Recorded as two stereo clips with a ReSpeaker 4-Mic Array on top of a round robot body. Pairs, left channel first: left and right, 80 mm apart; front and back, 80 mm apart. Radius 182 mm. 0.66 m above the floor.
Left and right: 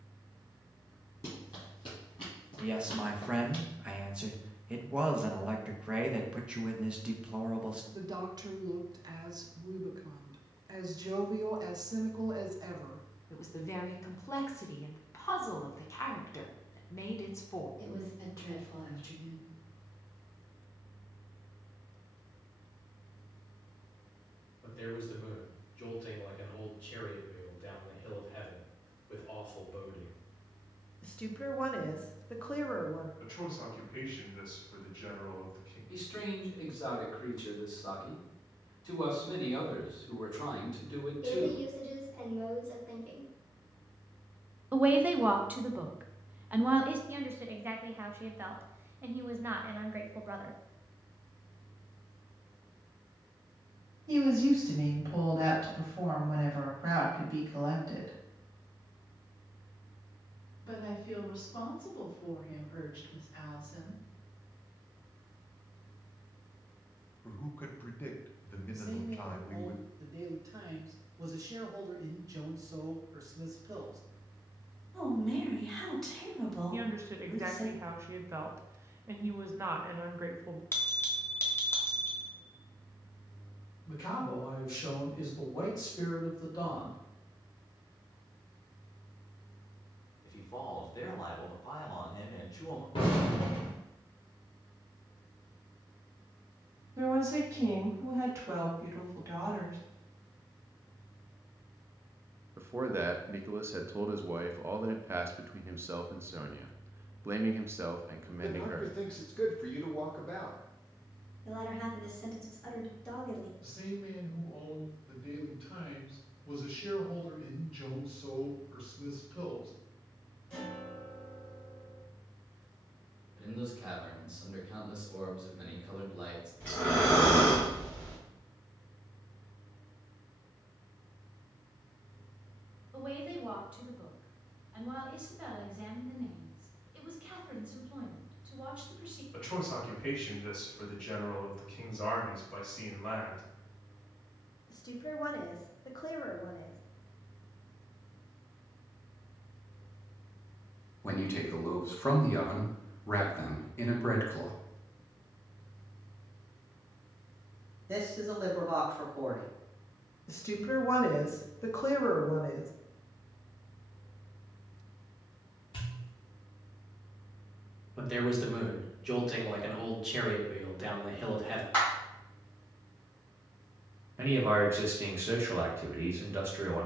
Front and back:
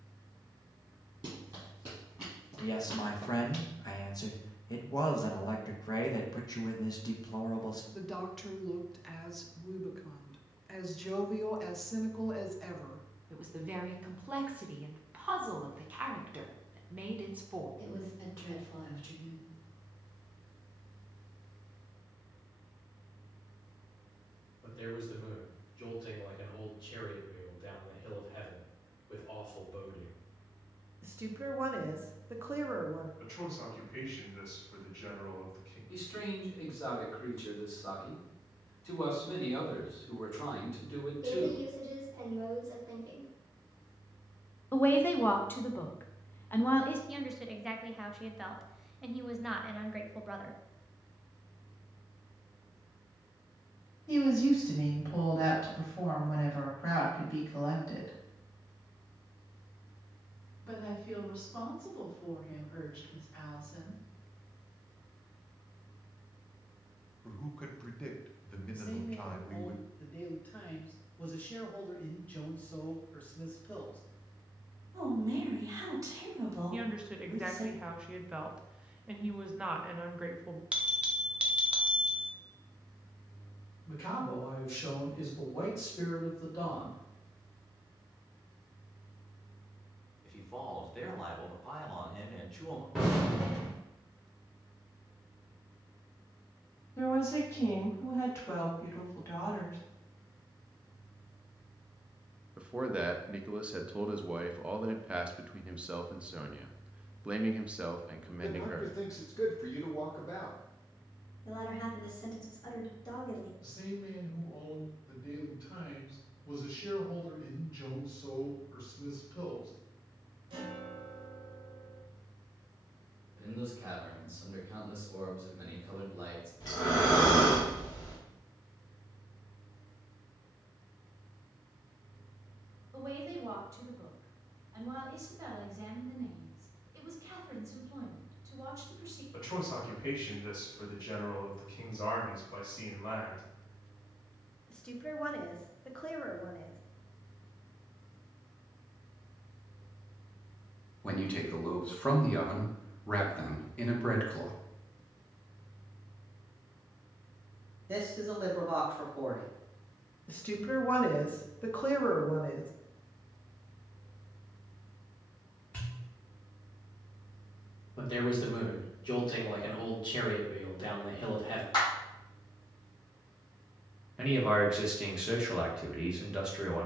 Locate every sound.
1.2 s running footsteps: 145° left, 0.9 m; by 3.6 s 70° left, 1.8 m
2.6 s a man speaking: 15° right, 0.7 m
7.9 s a woman speaking: 90° right, 0.6 m
13.3 s a woman speaking: 120° left, 0.7 m
17.8 s a woman speaking: 50° left, 1.7 m
24.6 s a man speaking: 20° left, 1.9 m
31.0 s a woman speaking: 155° left, 0.7 m
33.2 s a man speaking: 55° left, 2.0 m
35.9 s a man speaking: 55° left, 1.9 m
41.2 s a woman speaking: 155° right, 0.9 m
44.7 s a woman speaking: 40° right, 0.5 m
47.1 s a woman speaking: 100° right, 0.6 m
54.1 s a woman speaking: 50° right, 1.1 m
60.6 s a woman speaking: 65° left, 1.9 m
67.2 s a man speaking: 65° left, 0.7 m
68.7 s a man speaking: 65° right, 1.0 m
74.9 s a woman speaking: 175° left, 1.2 m
76.7 s a woman speaking: 110° right, 0.6 m
80.7 s a bell: 115° left, 0.7 m
83.8 s a man speaking: 50° left, 2.0 m
90.2 s a man speaking: 85° left, 1.0 m
92.9 s an explosion: 90° left, 0.7 m
97.0 s a woman speaking: 45° right, 1.3 m
102.6 s a man speaking: 115° right, 0.5 m
108.4 s a man speaking: 20° left, 0.8 m
111.5 s a woman speaking: 10° left, 1.4 m
113.6 s a man speaking: 15° left, 1.8 m
120.5 s a guitar: 170° left, 0.7 m
123.4 s a man speaking: 155° right, 1.3 m
126.6 s breathing: 25° left, 1.7 m
132.9 s a woman speaking: 160° right, 1.1 m
139.3 s a man speaking: 15° left, 1.7 m
144.7 s a woman speaking: 75° left, 0.7 m
151.0 s a man speaking: 60° left, 0.8 m
157.9 s a man speaking: 130° right, 1.3 m
160.3 s a woman speaking: 60° left, 0.7 m
165.7 s a pop: 75° left, 0.6 m
168.0 s a man speaking: 5° right, 1.0 m
171.7 s a clap: 20° left, 1.4 m
174.2 s a man speaking: 110° right, 0.8 m